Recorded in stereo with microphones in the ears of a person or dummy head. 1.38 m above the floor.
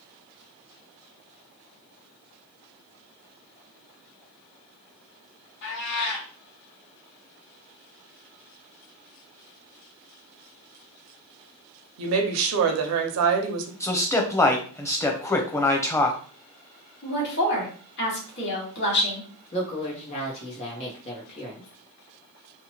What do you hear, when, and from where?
5.6 s a cat meowing: 50° left (ahead or behind), 1.2 m
12.0 s a woman speaking: 70° right (ahead or behind), 0.7 m
13.8 s a man speaking: 20° left (ahead or behind), 0.6 m
17.0 s a woman speaking: 55° left (ahead or behind), 1.6 m
19.5 s a woman speaking: 30° left (ahead or behind), 0.8 m